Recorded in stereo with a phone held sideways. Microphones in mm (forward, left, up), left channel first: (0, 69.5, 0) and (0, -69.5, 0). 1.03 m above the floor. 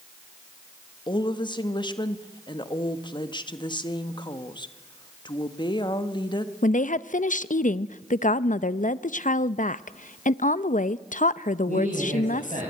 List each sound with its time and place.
1.1 s a woman speaking: 35° left (ahead or behind), 1.6 m
6.6 s a woman speaking: 70° left (ahead or behind), 0.7 m
11.7 s a man speaking: 60° right (ahead or behind), 5.5 m